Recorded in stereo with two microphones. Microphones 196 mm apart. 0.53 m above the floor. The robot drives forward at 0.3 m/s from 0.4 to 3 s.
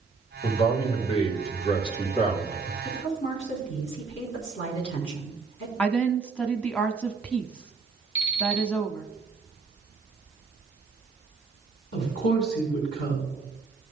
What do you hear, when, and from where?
0.4 s a man speaking: 30° left (ahead or behind), 2.5 m; by 2.7 s 25° left (ahead or behind), 3 m
2.8 s a woman speaking: 70° left (ahead or behind), 4 m
5.8 s a woman speaking: 5° left (ahead or behind), 0.8 m
8.2 s an alarm clock: 30° left (ahead or behind), 3 m
11.9 s a woman speaking: 75° left (ahead or behind), 4 m